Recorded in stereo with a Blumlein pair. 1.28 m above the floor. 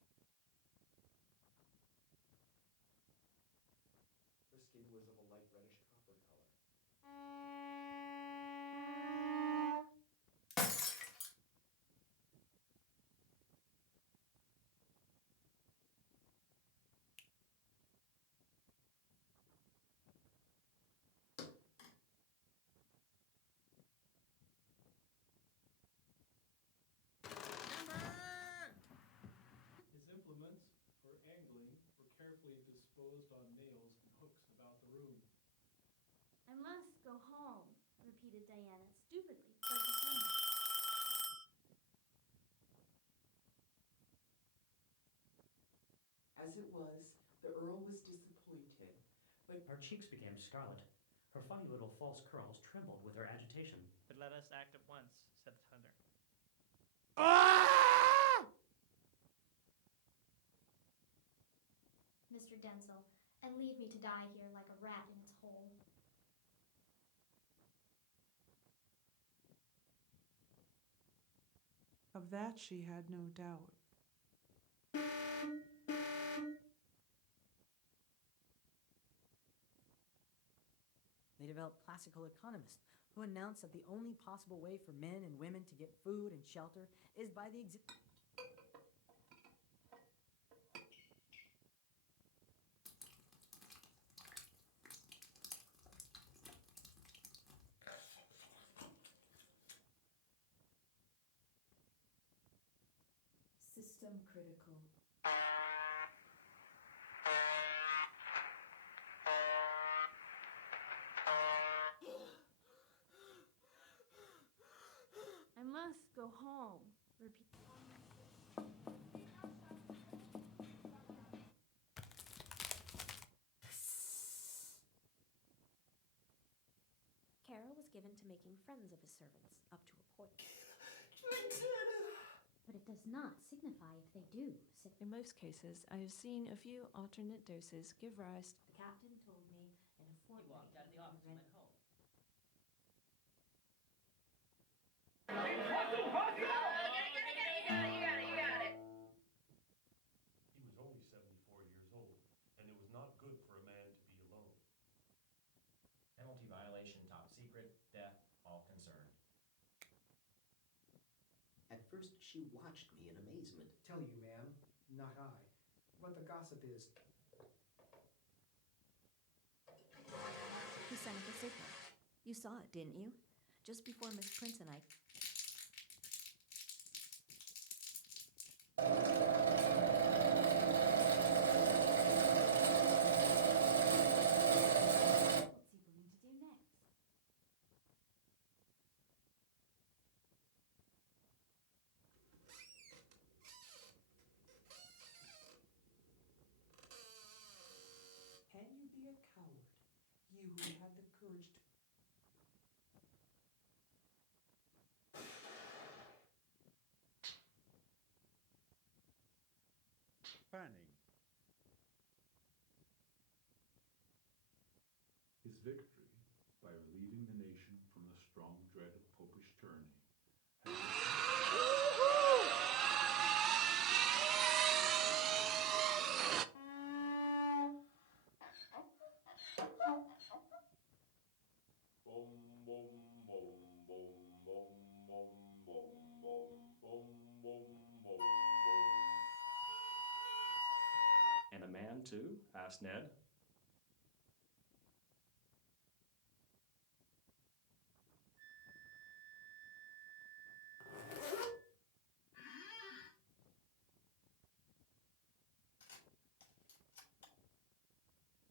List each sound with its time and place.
4.5 s a man speaking: 45° left, 3.5 m
7.0 s a violin: 30° left, 1.6 m
8.7 s a shout: 40° right, 0.7 m
10.5 s breaking glass: 25° left, 1.9 m
17.2 s a finger snap: 20° left, 1.1 m
21.4 s a thud: 45° left, 1.9 m
27.2 s laughter: 30° left, 0.8 m
29.9 s a man speaking: 70° left, 2.5 m
36.5 s a woman speaking: 45° right, 1.4 m
39.6 s a phone ringing: 10° left, 0.8 m
46.4 s a woman speaking: 70° left, 2 m
49.7 s a man speaking: 65° left, 1.5 m
54.1 s a man speaking: 50° right, 0.6 m
57.2 s a scream: 45° right, 0.6 m
62.3 s a woman speaking: 65° left, 1.4 m
72.1 s a woman speaking: 25° right, 0.6 m
74.9 s an alarm: 50° left, 3 m
81.4 s a man speaking: 35° left, 0.6 m
87.9 s a clink: 35° right, 1.7 m
90.9 s a squeak: 55° left, 0.9 m
92.8 s dripping: 10° left, 2.0 m
97.8 s chewing: 60° left, 1.2 m
103.6 s a woman speaking: 35° left, 2.5 m
105.2 s a buzzer: 65° left, 0.5 m
112.0 s breathing: 25° left, 0.7 m
115.6 s a woman speaking: 35° right, 0.6 m
117.5 s knocking: 20° left, 0.6 m
122.0 s tearing paper: 20° left, 0.7 m
123.6 s a hiss: 25° left, 2.5 m
127.4 s a woman speaking: 10° left, 0.9 m
130.4 s a sneeze: 65° left, 2.5 m
132.7 s a woman speaking: 20° left, 0.9 m
135.0 s a woman speaking: 25° left, 0.6 m
138.7 s a woman speaking: 50° left, 3 m
140.4 s a man speaking: 15° left, 2.5 m
145.3 s a shout: 5° right, 1.5 m
147.7 s a guitar: 55° left, 3 m
150.5 s a man speaking: 55° right, 2 m
156.2 s a man speaking: 50° right, 2 m
159.8 s a finger snap: 40° right, 0.5 m
161.7 s a man speaking: 30° left, 2.5 m
163.8 s a man speaking: 50° left, 2.5 m
167.0 s a toilet flushing: 30° left, 3 m
170.9 s a woman speaking: 10° right, 0.8 m
173.8 s crumpling: 45° left, 3.5 m
178.8 s a drill: 70° right, 1.4 m
185.5 s a woman speaking: 45° right, 1.1 m
192.1 s a squeak: 45° right, 1.6 m
198.5 s a woman speaking: 55° left, 3 m
200.6 s a camera shutter: 60° left, 2.5 m
205.1 s an explosion: 60° left, 3.5 m
207.2 s dishes clattering: 50° right, 1.1 m
210.5 s a man speaking: 20° right, 0.5 m
215.4 s a man speaking: 50° right, 1.3 m
220.7 s a splash: 30° right, 0.5 m
226.6 s a shout: 55° left, 1.1 m
229.6 s a snare drum: 50° right, 1.3 m
232.1 s singing: 65° left, 1.6 m
238.2 s a flute: 70° left, 1.3 m
241.5 s a man speaking: 5° right, 1.5 m
248.4 s a flute: 50° right, 1.9 m
250.8 s a zipper: 50° left, 1.7 m
252.3 s a squeak: 50° left, 3.5 m
255.8 s a camera shutter: 65° left, 3.5 m